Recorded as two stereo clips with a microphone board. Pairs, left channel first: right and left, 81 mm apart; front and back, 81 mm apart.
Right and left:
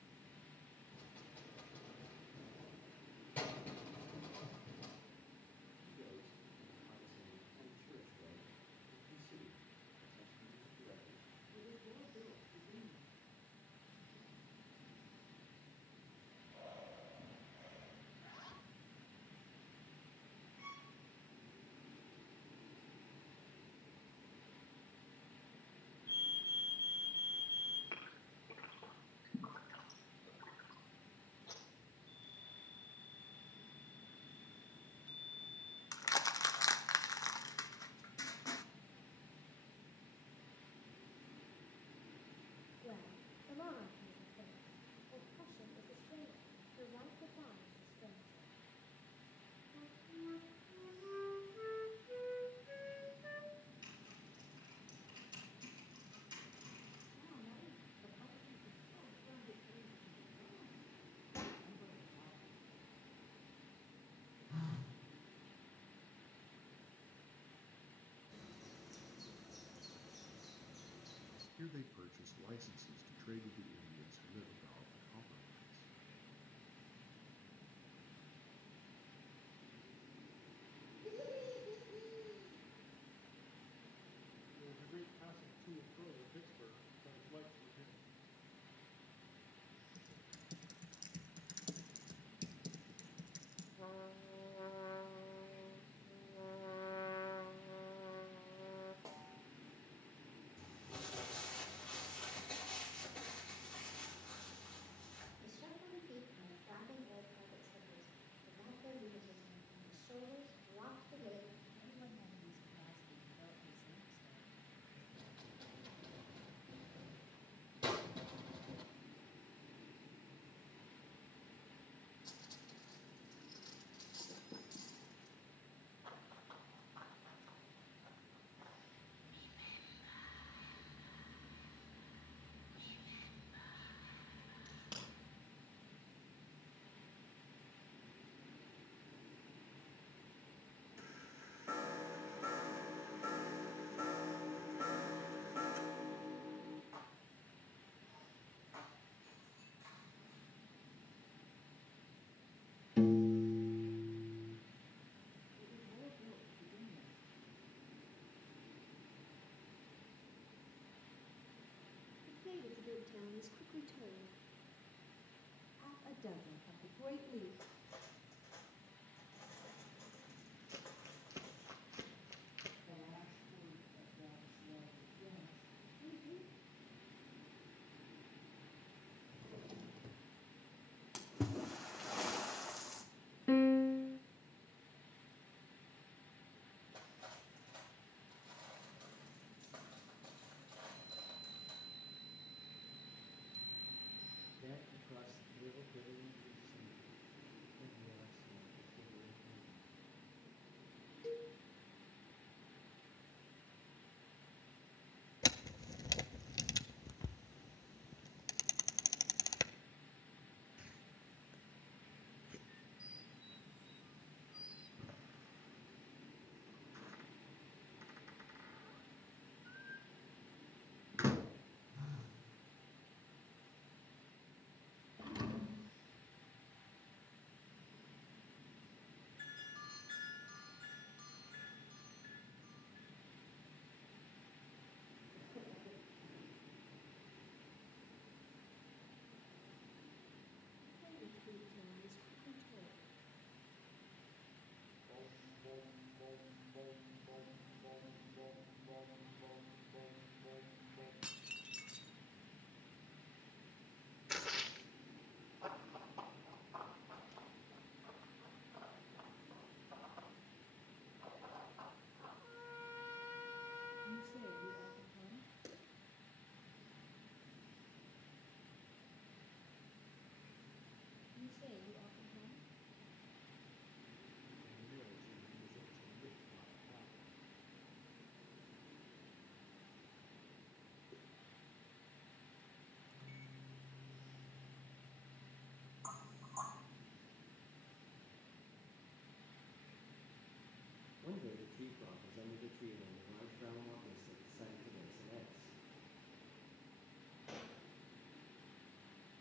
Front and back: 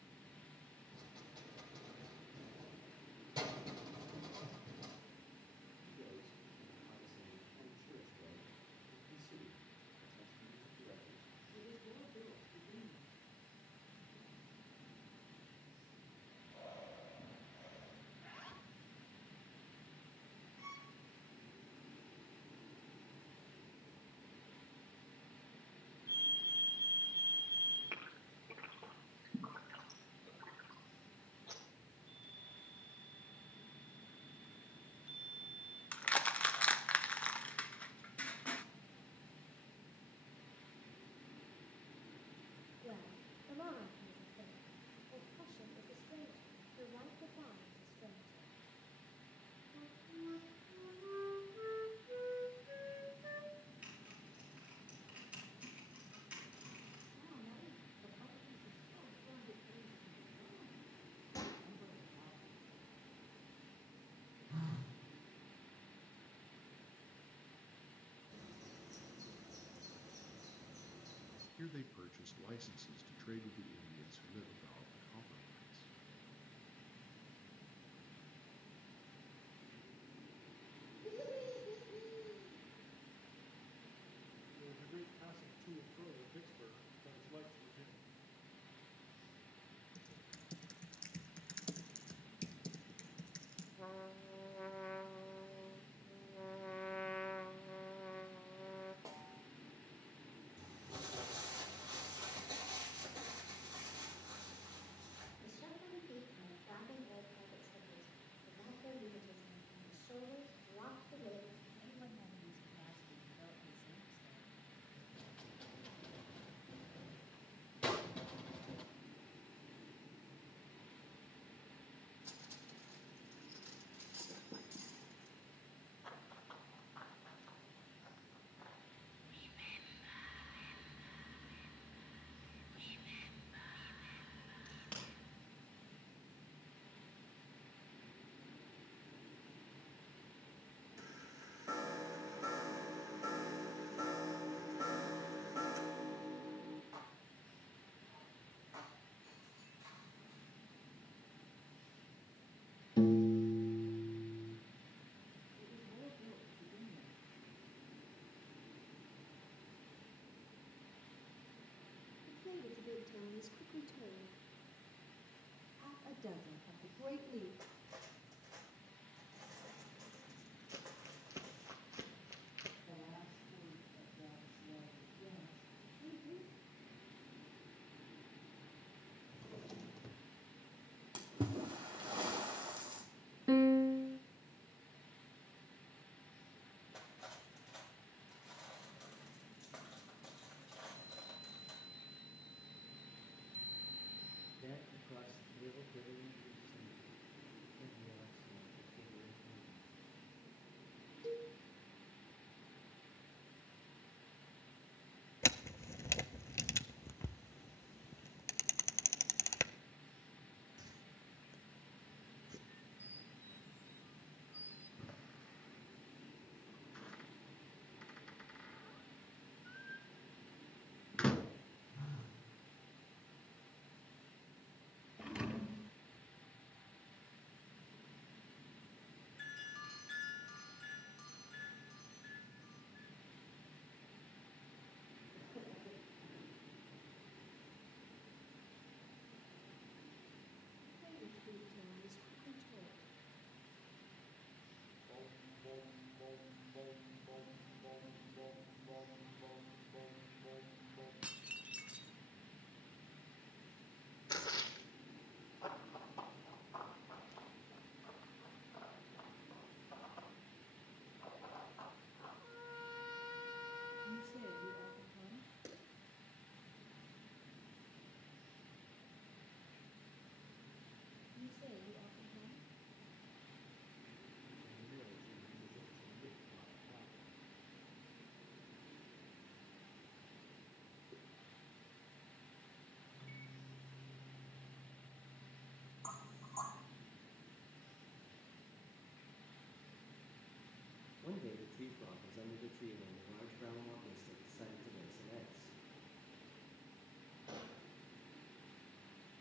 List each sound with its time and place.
0.9 s a rattle: 155° right, 5.5 m
5.8 s a man speaking: 155° left, 7 m
11.5 s a woman speaking: 35° left, 5.5 m
16.4 s breathing: 55° left, 9.5 m
18.1 s a zipper: 75° right, 1.7 m
20.6 s a violin: 145° left, 3.5 m
26.1 s a fire alarm: 130° left, 9 m
27.9 s a gasp: 135° right, 4.5 m
31.9 s a chime: 100° left, 6 m
35.9 s crushing: 70° right, 0.7 m
42.8 s a woman speaking: 145° right, 4 m
49.7 s a flute: 160° left, 2.0 m
53.8 s typing on a keyboard: 105° left, 5.5 m
57.1 s a woman speaking: 155° right, 7 m
61.4 s a gunshot: 40° right, 1.3 m
64.5 s a phone buzzing: straight behind, 3.5 m
68.3 s a bird: straight behind, 2 m
71.6 s a man speaking: 80° left, 1.3 m
81.0 s laughter: 70° left, 4.5 m
84.6 s a man speaking: 160° right, 7 m
90.0 s typing on a keyboard: 75° left, 0.9 m
93.8 s a trumpet: 75° right, 0.7 m
99.0 s a snare drum: 135° left, 1.4 m
100.6 s crumpling: 165° right, 4.5 m
105.4 s a woman speaking: 55° left, 7 m
111.8 s a woman speaking: 80° right, 2.5 m
115.1 s a rattle: 75° left, 3 m
117.8 s a snare drum: 85° left, 6.5 m
122.2 s cutlery clinking: 120° right, 3 m
126.0 s running footsteps: 80° left, 4.5 m; by 128.8 s 75° left, 5.5 m
128.9 s whispering: 105° right, 2.5 m
134.7 s a crack: 75° left, 8.5 m
141.0 s a chime: 140° left, 2.5 m
146.9 s dishes clattering: 135° left, 7 m
153.0 s a piano: straight ahead, 1.2 m
155.6 s a woman speaking: 150° left, 3.5 m
162.3 s a woman speaking: 15° left, 2.5 m
165.8 s a woman speaking: 150° right, 4.5 m
167.6 s cutlery clinking: 145° right, 4 m
170.7 s crumpling: 135° left, 2.0 m
172.8 s a woman speaking: 90° left, 7.5 m
176.0 s a child speaking: 130° right, 1.8 m
179.3 s a drawer: 85° left, 1.9 m
181.2 s a splash: straight behind, 2.5 m
183.5 s a piano: 145° right, 0.8 m
186.9 s cutlery clinking: 95° left, 4 m
190.8 s a chime: 55° left, 4.5 m
194.6 s a man speaking: 65° left, 3 m
201.2 s a cowbell: 165° right, 2.5 m
205.4 s a camera shutter: 55° right, 0.5 m
210.8 s a whoosh: 160° left, 1.1 m
212.7 s a squeak: 20° left, 0.9 m
215.0 s a door slam: 70° left, 1.1 m
221.9 s a phone buzzing: 60° left, 3 m
225.2 s a thud: 100° left, 1.3 m
229.4 s a doorbell: 85° left, 8 m
235.3 s laughter: 95° left, 7 m
240.8 s a woman speaking: 150° right, 7 m
245.1 s singing: 115° left, 3.5 m
251.2 s dishes clattering: 140° left, 0.7 m
254.3 s a splash: 10° left, 2.5 m
255.6 s running footsteps: 45° left, 2.5 m; by 262.3 s 55° left, 8 m
262.4 s a trumpet: 150° left, 1.6 m
264.0 s a woman speaking: 135° right, 4 m
265.6 s a clap: 130° left, 3.5 m
271.3 s a woman speaking: straight behind, 3.5 m
274.5 s a man speaking: 175° right, 7.5 m
281.1 s footsteps: 150° right, 2.0 m
283.1 s a microwave: 60° left, 1.4 m
286.0 s knocking: 35° left, 3.5 m
291.2 s a man speaking: 85° left, 3 m
297.5 s a gunshot: 175° left, 1.6 m